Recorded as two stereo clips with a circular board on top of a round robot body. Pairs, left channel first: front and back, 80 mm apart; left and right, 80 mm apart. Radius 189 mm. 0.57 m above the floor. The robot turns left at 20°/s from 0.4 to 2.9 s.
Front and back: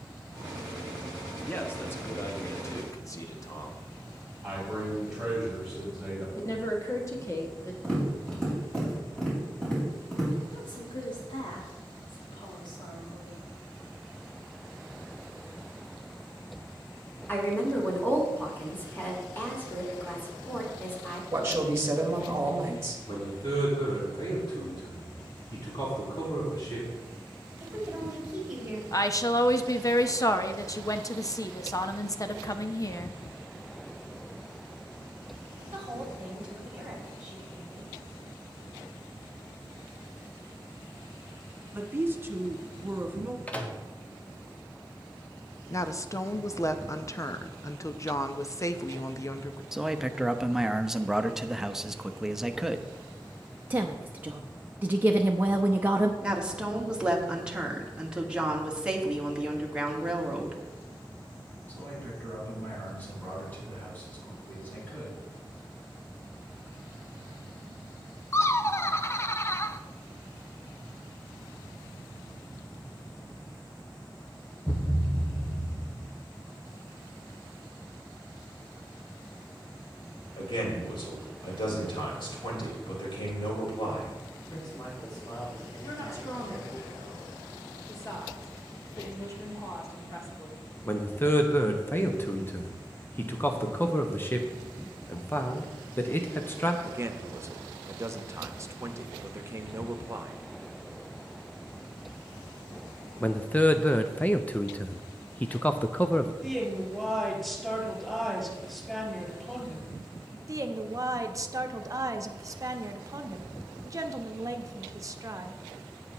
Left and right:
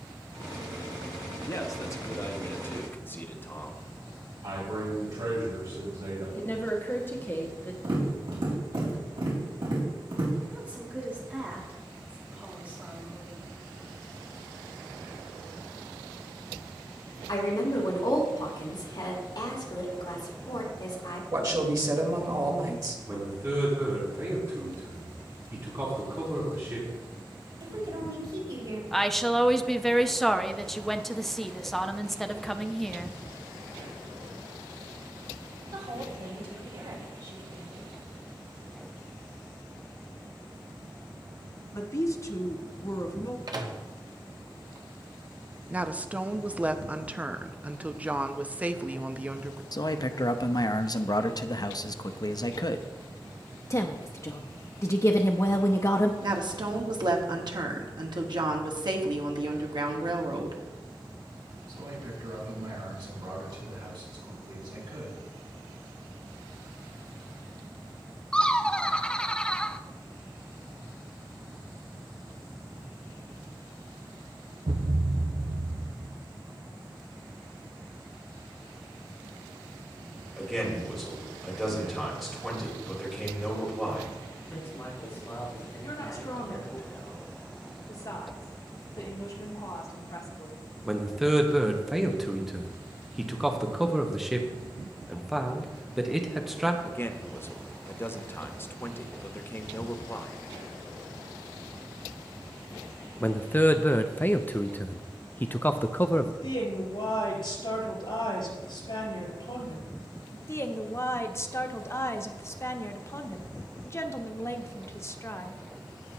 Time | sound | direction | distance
1.4 | a man speaking | 65° left | 1.6 m
4.4 | a man speaking | 95° right | 3.5 m
6.3 | a woman speaking | 35° left | 1.7 m
7.8 | tapping | 80° right | 5 m
10.5 | a woman speaking | 20° right | 3.5 m
17.3 | a woman speaking | 65° left | 3 m
21.3 | a woman speaking | 125° right | 2 m
23.1 | a man speaking | 40° right | 4.5 m
27.6 | a woman speaking | 100° right | 4.5 m
28.9 | a woman speaking | 5° left | 0.9 m
35.6 | a woman speaking | 100° right | 3 m
41.7 | a woman speaking | 125° left | 1.7 m
43.5 | a microwave | 70° right | 1.4 m
45.7 | a woman speaking | 25° right | 0.8 m
49.7 | a man speaking | 95° left | 0.9 m
53.7 | a woman speaking | 120° left | 0.8 m
56.2 | a woman speaking | 100° right | 1.7 m
61.7 | a man speaking | 70° right | 5 m
68.3 | laughter | 20° left | 0.8 m
74.7 | a thud | 65° right | 0.8 m
80.4 | a man speaking | straight ahead | 4 m
84.5 | a man speaking | 30° left | 5 m
85.8 | a woman speaking | 50° left | 3 m
90.8 | a man speaking | 10° right | 1.2 m
96.8 | a man speaking | 140° left | 1.2 m
103.2 | a man speaking | 50° left | 0.7 m
106.4 | a woman speaking | 85° left | 4.5 m
110.5 | a woman speaking | 140° left | 1.0 m